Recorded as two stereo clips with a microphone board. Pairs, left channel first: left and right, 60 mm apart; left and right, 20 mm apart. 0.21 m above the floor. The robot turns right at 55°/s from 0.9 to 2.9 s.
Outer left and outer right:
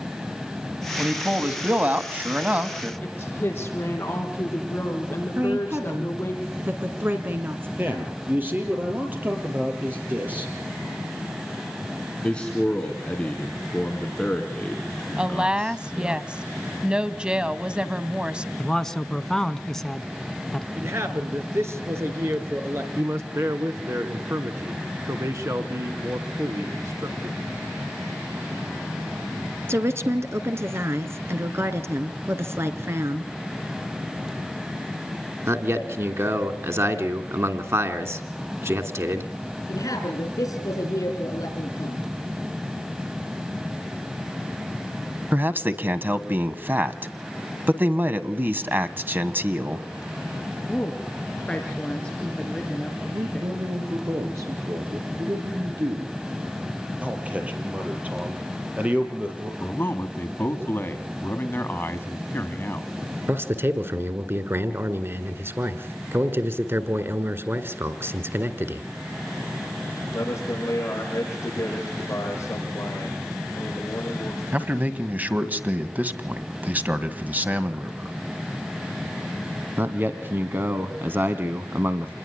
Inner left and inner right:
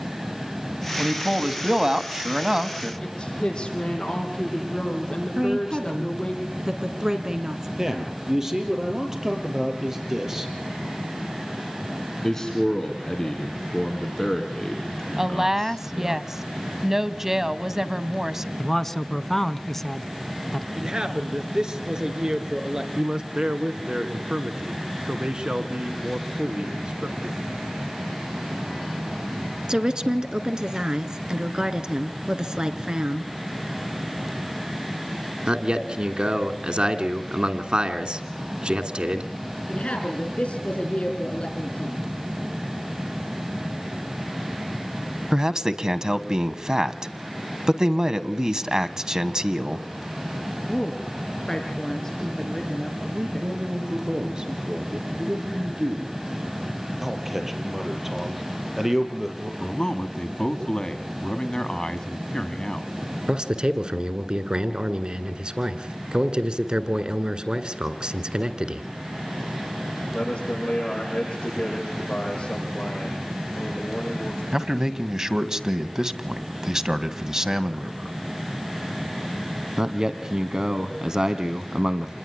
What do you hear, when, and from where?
1.0 s a man speaking: 10° right (ahead or behind), 1.6 m; by 2.9 s 20° right (ahead or behind), 1.6 m
3.0 s a woman speaking: 40° left (ahead or behind), 8.5 m
5.4 s a woman speaking: 35° right (ahead or behind), 1.9 m
7.8 s a man speaking: 30° right (ahead or behind), 6.5 m
12.2 s a man speaking: 15° left (ahead or behind), 2.5 m
15.2 s a woman speaking: 20° right (ahead or behind), 1.1 m
18.6 s a man speaking: 10° left (ahead or behind), 1.5 m
20.8 s a man speaking: 45° right (ahead or behind), 4 m
22.9 s a man speaking: 55° right (ahead or behind), 2.5 m
29.7 s a woman speaking: 45° right (ahead or behind), 2.5 m
35.5 s a man speaking: 50° right (ahead or behind), 3 m
39.7 s a man speaking: 75° left (ahead or behind), 4.5 m
45.3 s a man speaking: 35° right (ahead or behind), 1.4 m
50.7 s a woman speaking: 15° left (ahead or behind), 3 m
53.1 s a man speaking: 50° right (ahead or behind), 6 m
57.0 s a man speaking: 20° right (ahead or behind), 6 m
59.6 s a man speaking: 35° left (ahead or behind), 1.8 m
63.3 s a man speaking: 40° right (ahead or behind), 2 m
70.1 s a man speaking: 45° left (ahead or behind), 8 m
74.5 s a man speaking: 30° right (ahead or behind), 1.7 m
79.8 s a man speaking: 35° right (ahead or behind), 1.4 m